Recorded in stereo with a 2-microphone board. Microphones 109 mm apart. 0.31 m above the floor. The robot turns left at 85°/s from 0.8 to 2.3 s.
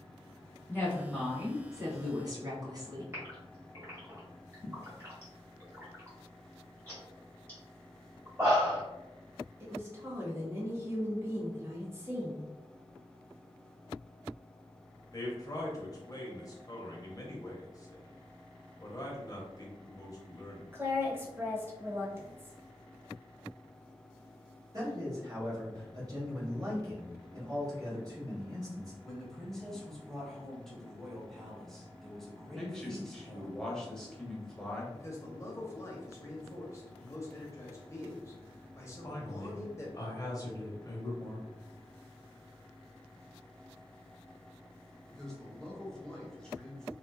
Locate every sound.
0.7 s a woman speaking: 30° left, 1.4 m; by 3.0 s 100° right, 1.4 m
3.1 s a gasp: 25° right (ahead or behind), 1.9 m
9.6 s a woman speaking: 20° right (ahead or behind), 1.1 m
15.1 s a man speaking: 35° left (ahead or behind), 1.0 m
20.7 s a woman speaking: 20° right (ahead or behind), 0.9 m
24.7 s a man speaking: 35° right (ahead or behind), 1.7 m
29.0 s a man speaking: 5° left (ahead or behind), 1.3 m
32.6 s a man speaking: 5° left (ahead or behind), 1.0 m
34.9 s a man speaking: 25° left (ahead or behind), 1.0 m
39.0 s a woman speaking: 35° left (ahead or behind), 1.2 m
45.1 s a man speaking: 5° left (ahead or behind), 0.9 m